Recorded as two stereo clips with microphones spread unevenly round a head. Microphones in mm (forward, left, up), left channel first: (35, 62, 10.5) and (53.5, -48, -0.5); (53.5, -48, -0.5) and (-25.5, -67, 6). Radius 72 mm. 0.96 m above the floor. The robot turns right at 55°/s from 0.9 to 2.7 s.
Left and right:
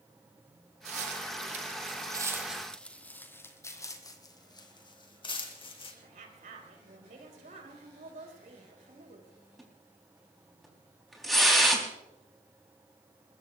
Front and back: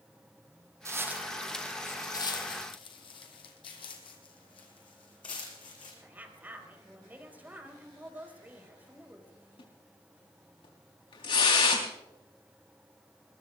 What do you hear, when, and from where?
0.8 s footsteps: 120° right, 2.0 m; by 5.9 s 70° left, 3 m
6.0 s a woman speaking: 100° right, 4.5 m
9.6 s a splash: 10° left, 4 m